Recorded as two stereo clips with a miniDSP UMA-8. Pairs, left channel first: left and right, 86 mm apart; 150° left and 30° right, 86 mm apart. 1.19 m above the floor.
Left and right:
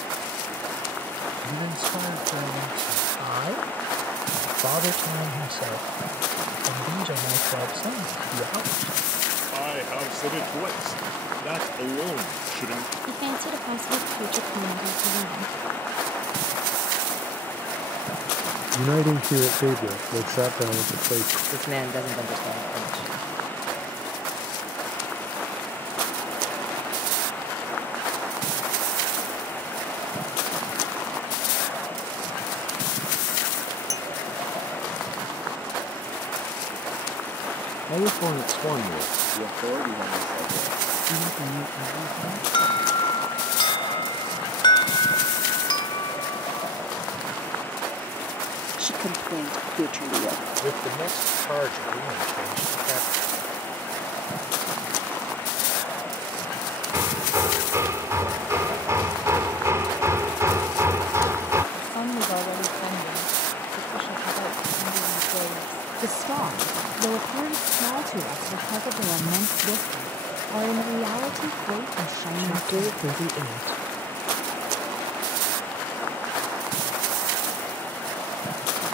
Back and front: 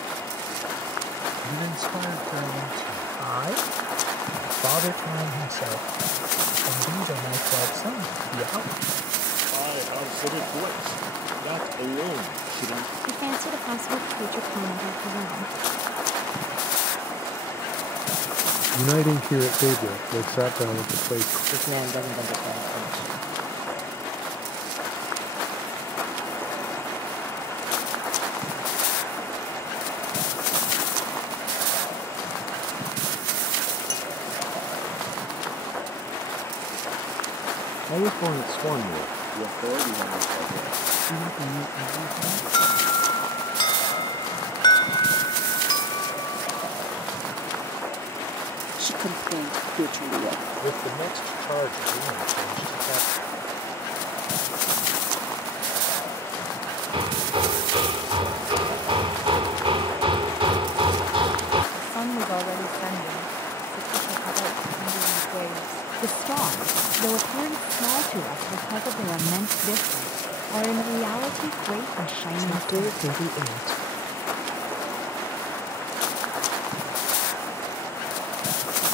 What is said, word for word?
You inspired brilliance. I? Father Time himself. And these are my twelve sons, yeah. I have footed voice. That alone shouldn't... You fancied a possible future commander to them. Uniting here at daybreak, they sat down with the plate. This man doesn't understand French. I was born at Swanwood. The authorities on this project. Do you have to meet everything? She complained bitterly of it. With the next charge of lunacy, that... Sun was already pending. The Fisher had out hundred days. The stars, though appearing small to us because of their immense distance, are in reality great and shining. Chapter thirty-eight.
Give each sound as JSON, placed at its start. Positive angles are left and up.
{"t": 1.4, "sound": "a man speaking", "azimuth_deg": -70}
{"t": 3.2, "sound": "a man speaking", "azimuth_deg": -85}
{"t": 9.5, "sound": "a man speaking", "azimuth_deg": -5}
{"t": 13.1, "sound": "a woman speaking", "azimuth_deg": -95}
{"t": 18.7, "sound": "a man speaking", "azimuth_deg": -140}
{"t": 21.5, "sound": "a man speaking", "azimuth_deg": -5}
{"t": 33.9, "sound": "a clink", "azimuth_deg": -55}
{"t": 37.9, "sound": "a man speaking", "azimuth_deg": 115}
{"t": 39.4, "sound": "a man speaking", "azimuth_deg": -60}
{"t": 41.1, "sound": "a man speaking", "azimuth_deg": -130}
{"t": 42.5, "sound": "an alarm", "azimuth_deg": 115}
{"t": 48.8, "sound": "a woman speaking", "azimuth_deg": -10}
{"t": 50.6, "sound": "a man speaking", "azimuth_deg": 170}
{"t": 56.9, "sound": "hammering", "azimuth_deg": -35}
{"t": 61.7, "sound": "a woman speaking", "azimuth_deg": 85}
{"t": 66.0, "sound": "a woman speaking", "azimuth_deg": -135}
{"t": 72.4, "sound": "a woman speaking", "azimuth_deg": -160}